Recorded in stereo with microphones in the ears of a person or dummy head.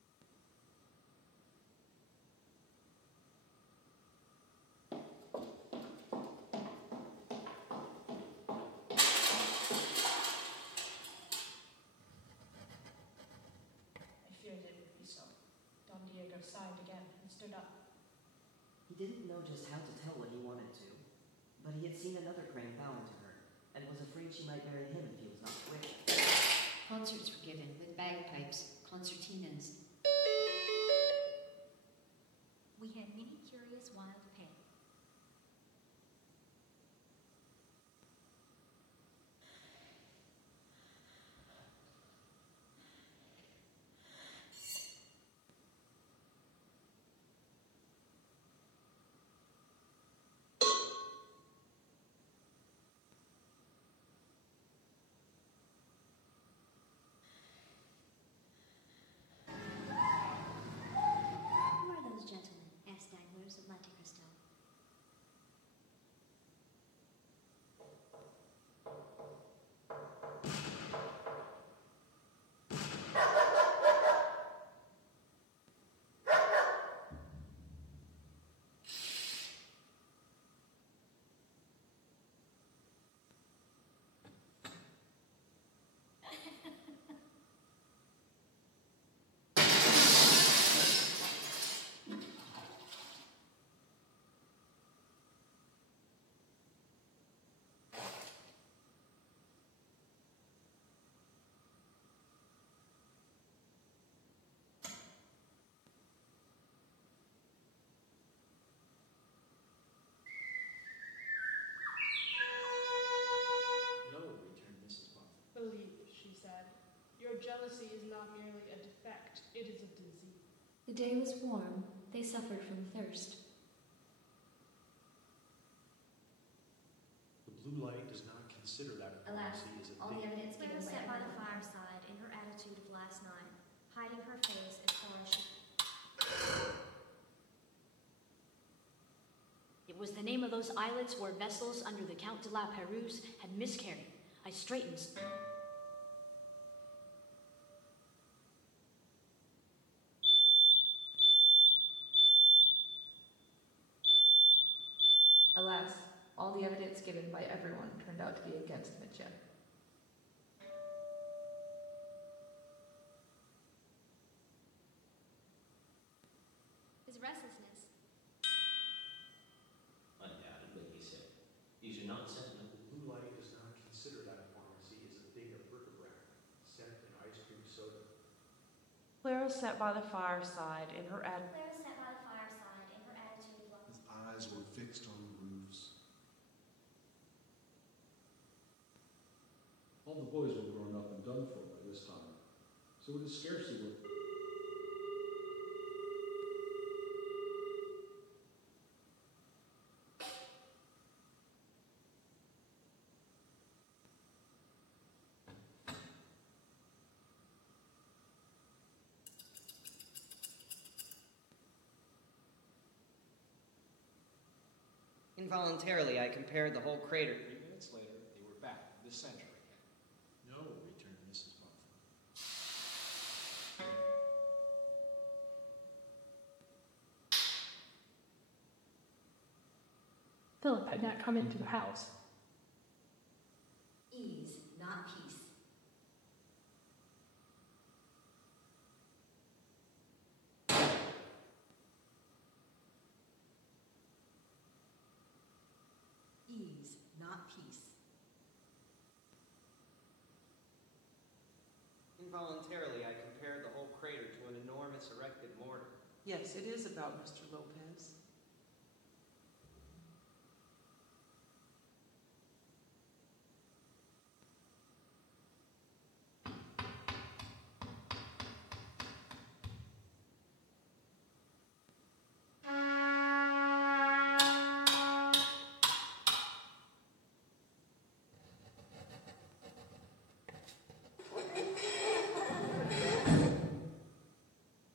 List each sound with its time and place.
4.9 s running footsteps: 5° right (ahead or behind), 2 m; by 9.8 s 70° right (ahead or behind), 7 m
9.0 s crushing: 35° right (ahead or behind), 2 m
12.0 s writing: 55° right (ahead or behind), 0.7 m
14.2 s a woman speaking: 20° right (ahead or behind), 2 m
18.9 s a man speaking: 80° right, 0.9 m
25.5 s a pop: 80° right, 3 m
26.9 s a woman speaking: 40° right (ahead or behind), 1.5 m
30.0 s a doorbell: 60° right (ahead or behind), 0.9 m
32.8 s a woman speaking: 75° right (ahead or behind), 1.1 m
39.4 s whispering: 35° right (ahead or behind), 1.6 m
44.5 s cutlery clinking: 20° right (ahead or behind), 1.6 m
50.6 s a cowbell: 65° right (ahead or behind), 1.3 m
57.2 s whispering: 45° left (ahead or behind), 0.7 m
59.5 s a scream: 85° right, 3.5 m
61.8 s a woman speaking: 85° right, 1.7 m
67.8 s knocking: 80° right, 3 m
70.4 s an explosion: 80° left, 0.5 m
73.1 s a dog barking: 30° right (ahead or behind), 1.3 m
77.1 s a thud: 5° left (ahead or behind), 0.8 m
78.8 s tearing paper: 45° right (ahead or behind), 2.5 m
84.2 s a drawer: 10° right (ahead or behind), 1.0 m
86.2 s a giggle: centre (ahead or behind), 1.6 m
89.6 s breaking glass: 65° right (ahead or behind), 4.5 m
92.1 s a toilet flushing: 35° right (ahead or behind), 1.3 m
97.9 s a zipper: 10° right (ahead or behind), 0.6 m
104.8 s tapping: 75° right (ahead or behind), 2.5 m
110.3 s a bird: 75° right (ahead or behind), 3.5 m
112.3 s a violin: 15° right (ahead or behind), 0.7 m
114.0 s a man speaking: 60° right (ahead or behind), 2 m
115.5 s a woman speaking: 25° left (ahead or behind), 0.7 m
120.9 s a woman speaking: 45° right (ahead or behind), 1.1 m
127.5 s a man speaking: 25° right (ahead or behind), 1.2 m
129.2 s a woman speaking: 80° right, 3 m
130.6 s a woman speaking: 65° right (ahead or behind), 0.9 m
134.4 s cutlery clinking: 30° right (ahead or behind), 0.5 m
136.2 s breathing: 65° right (ahead or behind), 2 m
139.9 s a woman speaking: 5° right (ahead or behind), 0.8 m
145.2 s a guitar: 70° right (ahead or behind), 2.5 m
150.2 s a fire alarm: 60° right (ahead or behind), 3 m
155.6 s a woman speaking: 30° right (ahead or behind), 1.3 m
160.6 s a guitar: 60° right (ahead or behind), 4 m
167.1 s a woman speaking: 55° right (ahead or behind), 0.8 m
168.4 s a chime: 35° left (ahead or behind), 0.6 m
170.2 s a man speaking: 55° right (ahead or behind), 1.8 m
172.7 s a man speaking: 45° right (ahead or behind), 1.4 m
179.2 s a woman speaking: 5° right (ahead or behind), 0.6 m
181.5 s a woman speaking: 55° right (ahead or behind), 3 m
183.9 s a man speaking: 75° right (ahead or behind), 1.7 m
190.1 s a man speaking: 30° right (ahead or behind), 1.7 m
194.0 s a ringtone: 65° right (ahead or behind), 1.7 m
200.2 s a snare drum: 65° right (ahead or behind), 2.5 m
205.5 s a drawer: centre (ahead or behind), 1.1 m
209.3 s scissors: 15° left (ahead or behind), 1.0 m
215.4 s a man speaking: 50° right (ahead or behind), 0.6 m
217.4 s a man speaking: 80° right, 1.5 m
220.4 s a man speaking: 75° right (ahead or behind), 1.2 m
222.3 s a hiss: 75° right (ahead or behind), 4.5 m
223.8 s a guitar: 50° right (ahead or behind), 3 m
227.3 s a clap: 80° right, 1.5 m
230.6 s a woman speaking: 15° right (ahead or behind), 0.6 m
234.1 s a woman speaking: 75° right (ahead or behind), 4 m
240.7 s a gunshot: 15° right (ahead or behind), 0.5 m
246.5 s a woman speaking: 75° right (ahead or behind), 0.9 m
252.2 s a man speaking: 35° right (ahead or behind), 1.2 m
256.2 s a woman speaking: 20° right (ahead or behind), 0.9 m
259.6 s a splash: 15° right (ahead or behind), 1.3 m
266.4 s hammering: 20° right (ahead or behind), 1.3 m
272.6 s a trumpet: 85° right, 3 m
274.4 s cutlery clinking: 55° right (ahead or behind), 1.6 m
278.3 s writing: 45° right (ahead or behind), 0.7 m
281.2 s a squeak: 10° left (ahead or behind), 0.7 m
282.5 s a sliding door: 35° right (ahead or behind), 2.5 m